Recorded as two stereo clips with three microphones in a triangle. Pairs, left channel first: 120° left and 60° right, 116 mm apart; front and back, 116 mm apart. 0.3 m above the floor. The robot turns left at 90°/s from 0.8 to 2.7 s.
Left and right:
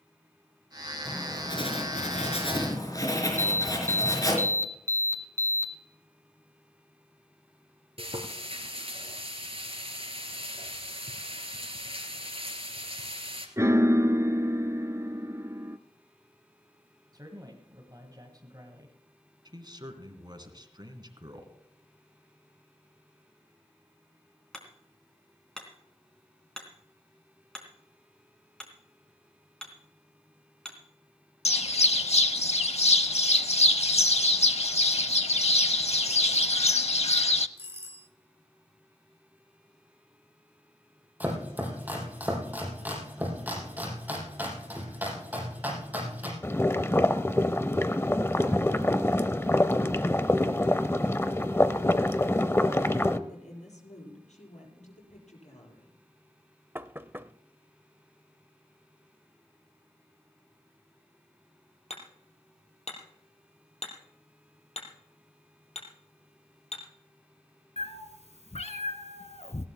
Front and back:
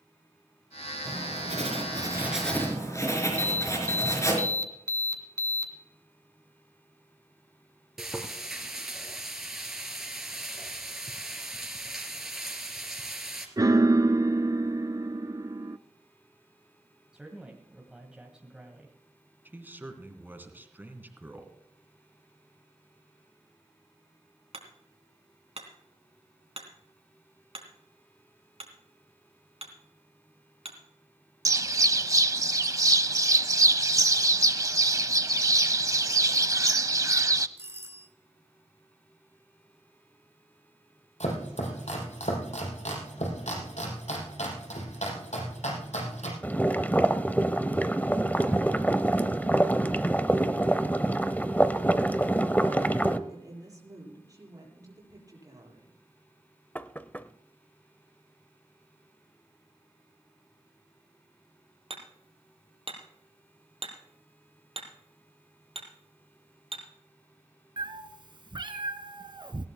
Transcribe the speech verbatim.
Certainly, replied Jackson dryly. She certainly was a strange girl.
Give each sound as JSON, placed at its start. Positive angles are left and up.
{"t": 1.1, "sound": "writing", "azimuth_deg": -150, "distance_m": 4.5}
{"t": 3.4, "sound": "an alarm", "azimuth_deg": -120, "distance_m": 2.0}
{"t": 8.0, "sound": "frying", "azimuth_deg": -95, "distance_m": 2.5}
{"t": 13.6, "sound": "a piano", "azimuth_deg": -120, "distance_m": 0.5}
{"t": 17.1, "sound": "a man speaking", "azimuth_deg": -100, "distance_m": 1.9}
{"t": 19.4, "sound": "a man speaking", "azimuth_deg": -110, "distance_m": 2.5}
{"t": 24.5, "sound": "hammering", "azimuth_deg": -155, "distance_m": 3.0}
{"t": 31.4, "sound": "a bird", "azimuth_deg": 125, "distance_m": 0.6}
{"t": 37.6, "sound": "a doorbell", "azimuth_deg": -120, "distance_m": 2.5}
{"t": 41.2, "sound": "chopping", "azimuth_deg": 15, "distance_m": 5.0}
{"t": 46.4, "sound": "boiling", "azimuth_deg": 65, "distance_m": 0.8}
{"t": 53.3, "sound": "a woman speaking", "azimuth_deg": 120, "distance_m": 8.0}
{"t": 56.8, "sound": "knocking", "azimuth_deg": -45, "distance_m": 0.6}
{"t": 61.9, "sound": "hammering", "azimuth_deg": 145, "distance_m": 3.5}
{"t": 67.8, "sound": "a cat meowing", "azimuth_deg": 135, "distance_m": 1.1}